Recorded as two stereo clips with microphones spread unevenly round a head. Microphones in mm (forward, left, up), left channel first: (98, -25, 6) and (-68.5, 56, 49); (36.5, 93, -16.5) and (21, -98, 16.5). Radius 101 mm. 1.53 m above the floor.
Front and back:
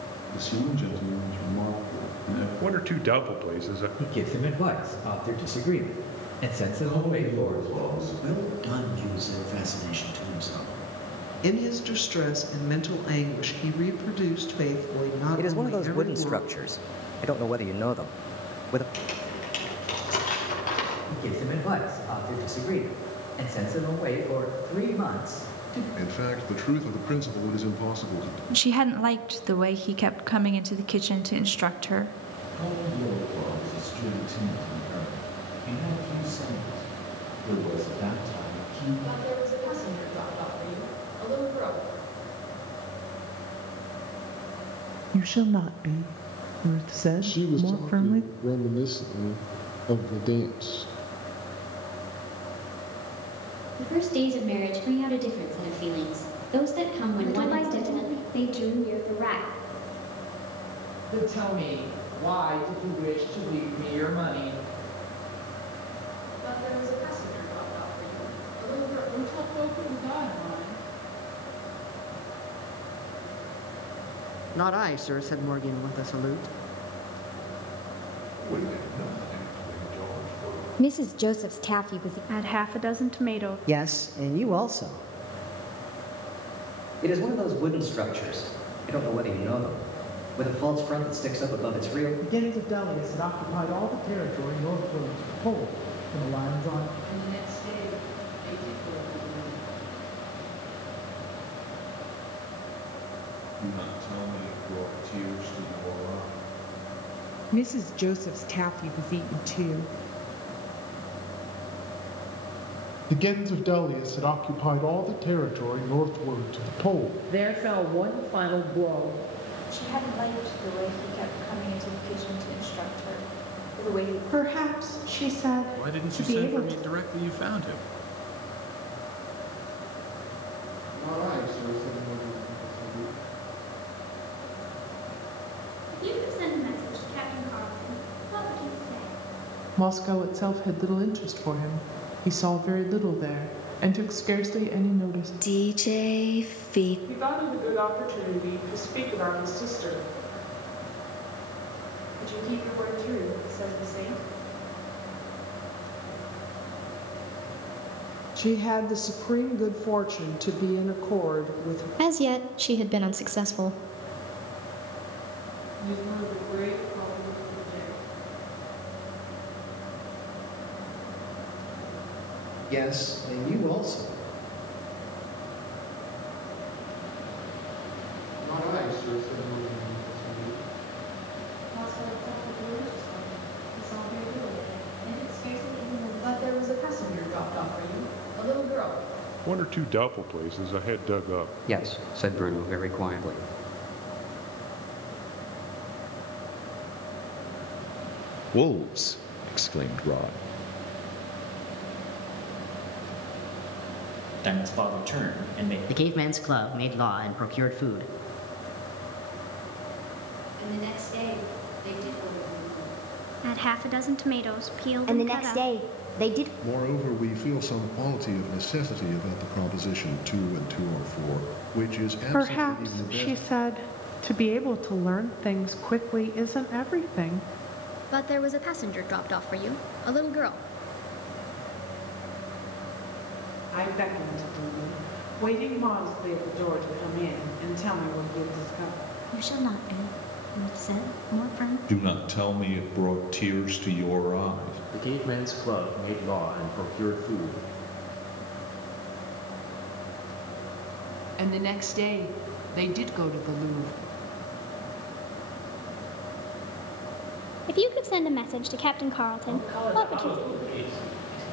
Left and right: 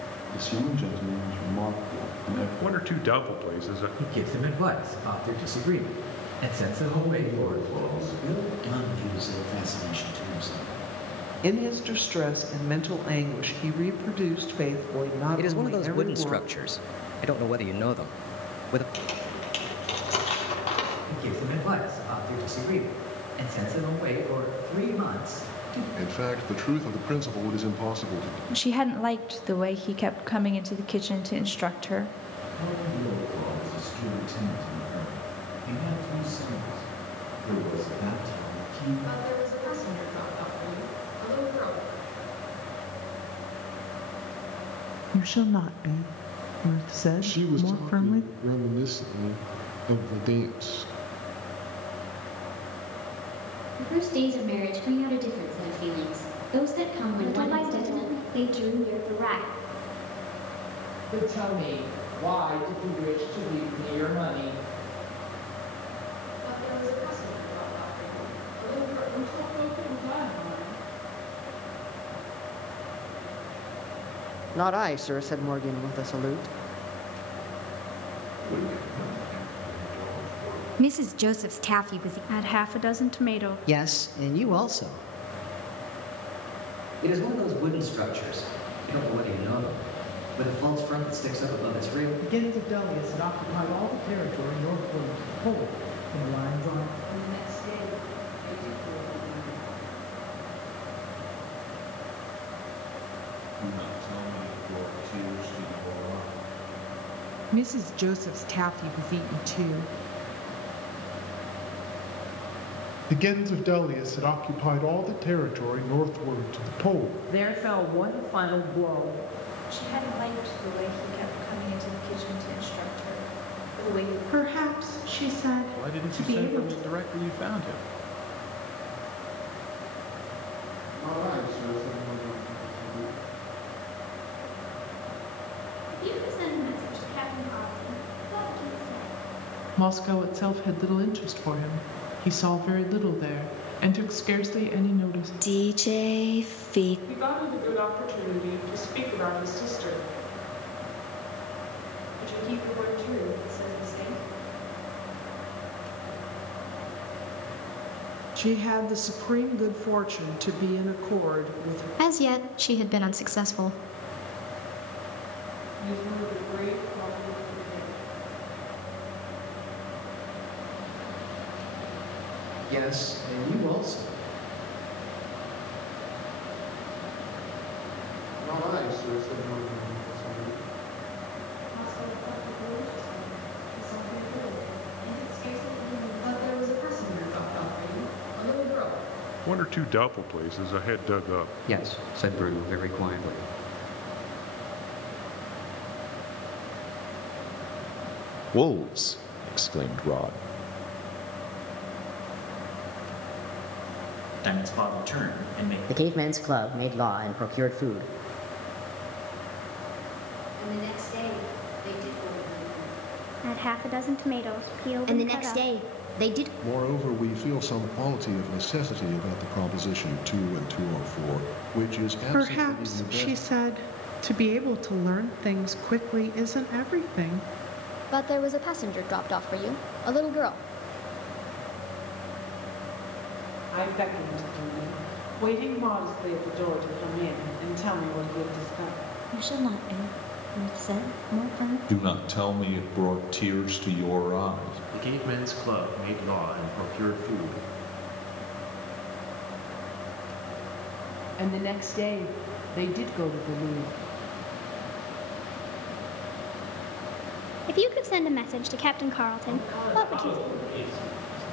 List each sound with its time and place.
0.3 s a man speaking: straight ahead, 3 m
2.6 s a man speaking: 110° left, 1.2 m
4.0 s a man speaking: 85° right, 1.5 m
6.8 s a man speaking: 145° left, 8.5 m
8.2 s a man speaking: 155° left, 3.5 m
11.4 s a woman speaking: 10° right, 1.7 m
15.4 s a man speaking: 50° left, 0.5 m
18.9 s crumpling: 25° left, 3.5 m
21.1 s a man speaking: 100° right, 3.5 m
26.0 s a man speaking: 5° right, 1.5 m
28.5 s a woman speaking: 175° left, 0.7 m
32.5 s a man speaking: 105° left, 9.5 m
39.0 s a woman speaking: 100° left, 5 m
45.1 s a woman speaking: 105° left, 0.5 m
47.2 s a man speaking: 90° right, 1.0 m
53.8 s a woman speaking: 145° right, 3.5 m
57.2 s a woman speaking: 70° right, 3 m
61.1 s a woman speaking: 170° right, 4 m
66.4 s a woman speaking: 125° left, 7 m
69.1 s a woman speaking: 140° right, 3.5 m
74.5 s a man speaking: 5° right, 0.7 m
78.4 s a man speaking: 140° right, 5.5 m
80.8 s a woman speaking: 100° right, 0.5 m
82.3 s a woman speaking: 75° left, 0.5 m
83.7 s a man speaking: 80° left, 0.8 m
87.0 s a man speaking: 120° right, 4 m
92.2 s a man speaking: 50° left, 2.0 m
97.0 s a woman speaking: 135° left, 8 m
103.6 s a man speaking: 150° right, 3 m
107.5 s a woman speaking: 75° right, 0.6 m
113.1 s a man speaking: 35° left, 1.4 m
117.3 s a woman speaking: 105° left, 1.3 m
119.7 s a woman speaking: 50° left, 4 m
124.3 s a woman speaking: 130° right, 3 m
125.8 s a man speaking: straight behind, 1.1 m
131.0 s a man speaking: 155° right, 3 m
135.9 s a woman speaking: 120° left, 3.5 m
139.8 s a woman speaking: 80° left, 1.2 m
145.4 s a woman speaking: 25° left, 0.6 m
147.1 s a woman speaking: 80° left, 5.5 m
152.2 s a woman speaking: 80° left, 5.5 m
158.4 s a woman speaking: 100° right, 1.4 m
162.0 s a woman speaking: 105° left, 0.9 m
165.8 s a woman speaking: 135° left, 8.5 m
172.7 s a man speaking: 75° right, 3 m
178.4 s a man speaking: 15° left, 4 m
181.7 s a woman speaking: 90° left, 4.5 m
186.2 s a woman speaking: 100° left, 7.5 m
189.5 s a man speaking: 110° left, 0.5 m
191.7 s a man speaking: 60° left, 1.2 m
198.5 s a man speaking: 15° left, 0.5 m
204.4 s a man speaking: 100° left, 2.5 m
205.9 s a man speaking: 25° right, 0.7 m
210.6 s a woman speaking: 145° left, 4.5 m
213.4 s a woman speaking: 175° right, 0.8 m
215.1 s a woman speaking: 130° right, 0.7 m
216.6 s a man speaking: 25° left, 1.1 m
222.3 s a woman speaking: 115° right, 0.7 m
228.1 s a woman speaking: 15° left, 0.7 m
233.7 s a woman speaking: 25° left, 3.5 m
239.3 s a woman speaking: 30° right, 1.5 m
241.9 s a man speaking: 20° left, 1.5 m
244.9 s a man speaking: 95° right, 1.4 m
251.4 s a woman speaking: 165° left, 1.0 m
257.7 s a woman speaking: 35° left, 0.6 m
259.5 s a man speaking: 110° left, 6.5 m